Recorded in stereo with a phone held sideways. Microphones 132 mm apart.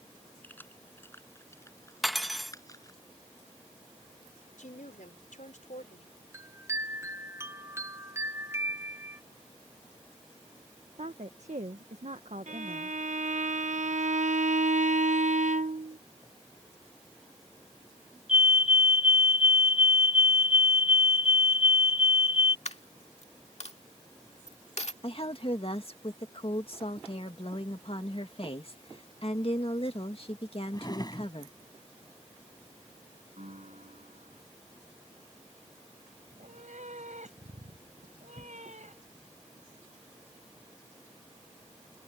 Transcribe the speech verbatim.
She knew him, turned toward him. Prophet, too, is not called in there. I held her thus with the cold salt air blowing upon her face, and in a little she began to recover.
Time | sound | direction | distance
0.4 | keys jangling | 15° left (ahead or behind) | ?
2.0 | cutlery clinking | centre (ahead or behind) | ?
4.6 | a woman speaking | 75° left (ahead or behind) | ?
6.3 | a chime | 20° right (ahead or behind) | ?
11.0 | a woman speaking | 65° right (ahead or behind) | ?
12.5 | a violin | 65° right (ahead or behind) | ?
18.3 | a fire alarm | 50° left (ahead or behind) | ?
22.6 | a dropped coin | 55° left (ahead or behind) | ?
25.0 | a woman speaking | 45° left (ahead or behind) | ?
30.7 | a drawer | 30° left (ahead or behind) | ?
33.4 | a piano | 65° right (ahead or behind) | ?
36.3 | a cat meowing | 70° right (ahead or behind) | ?